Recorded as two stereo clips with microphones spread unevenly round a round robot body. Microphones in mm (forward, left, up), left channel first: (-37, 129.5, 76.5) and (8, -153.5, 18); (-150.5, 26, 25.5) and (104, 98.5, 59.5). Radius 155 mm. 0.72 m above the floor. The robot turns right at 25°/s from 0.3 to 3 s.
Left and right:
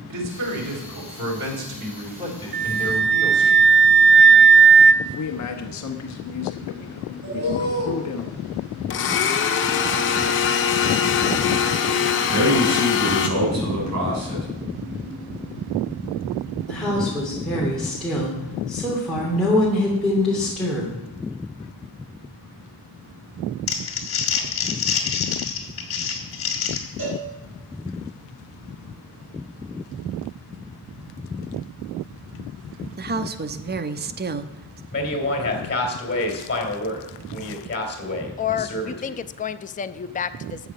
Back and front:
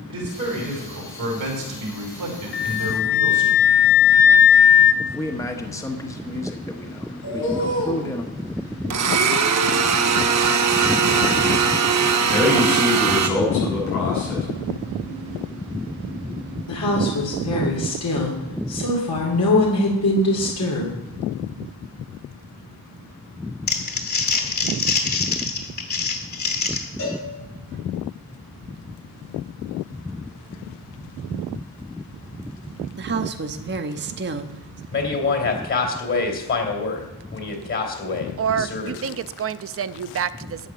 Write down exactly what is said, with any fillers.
It is very difficult for events to be reflected in their real stream. If we imagine some piece of music that we know, we can go through it in a... There you see the results of the process. The house was very still. So far, no one had been disturbed. The house was very still. Many a one hath cast away his final word when he had cast away. Or you think it's going to send you back to this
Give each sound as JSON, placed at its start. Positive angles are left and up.
{"t": 0.1, "sound": "a man speaking", "azimuth_deg": -60, "distance_m": 4.5}
{"t": 2.5, "sound": "a flute", "azimuth_deg": -130, "distance_m": 0.7}
{"t": 5.0, "sound": "a man speaking", "azimuth_deg": 125, "distance_m": 1.2}
{"t": 7.2, "sound": "a bird", "azimuth_deg": -135, "distance_m": 5.5}
{"t": 8.9, "sound": "a blender", "azimuth_deg": 45, "distance_m": 1.0}
{"t": 12.3, "sound": "a man speaking", "azimuth_deg": -115, "distance_m": 7.0}
{"t": 16.7, "sound": "a woman speaking", "azimuth_deg": -170, "distance_m": 2.5}
{"t": 23.7, "sound": "crumpling", "azimuth_deg": 145, "distance_m": 2.5}
{"t": 27.0, "sound": "a cowbell", "azimuth_deg": -120, "distance_m": 6.0}
{"t": 33.0, "sound": "a woman speaking", "azimuth_deg": -35, "distance_m": 0.8}
{"t": 34.9, "sound": "a man speaking", "azimuth_deg": 155, "distance_m": 3.0}
{"t": 38.4, "sound": "a woman speaking", "azimuth_deg": 30, "distance_m": 0.6}